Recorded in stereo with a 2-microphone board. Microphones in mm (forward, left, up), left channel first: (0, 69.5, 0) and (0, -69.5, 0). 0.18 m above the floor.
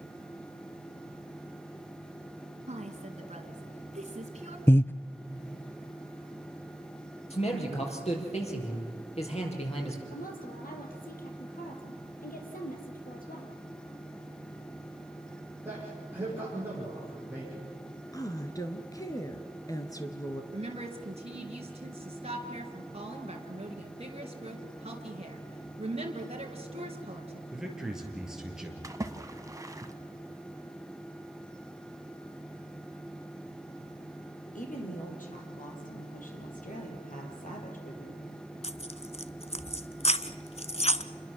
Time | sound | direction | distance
2.7 | a woman speaking | 50° right (ahead or behind) | 2.5 m
4.7 | breathing | 15° left (ahead or behind) | 0.6 m
7.3 | a man speaking | 45° left (ahead or behind) | 5 m
10.1 | a woman speaking | 70° left (ahead or behind) | 4.5 m
15.7 | a man speaking | 15° right (ahead or behind) | 10 m
18.1 | a woman speaking | 25° left (ahead or behind) | 2 m
20.5 | a woman speaking | 45° right (ahead or behind) | 3.5 m
27.5 | a man speaking | 5° right (ahead or behind) | 4 m
28.8 | a splash | 20° right (ahead or behind) | 1.4 m
34.5 | a woman speaking | 65° left (ahead or behind) | 5.5 m
38.6 | tearing paper | 45° left (ahead or behind) | 0.7 m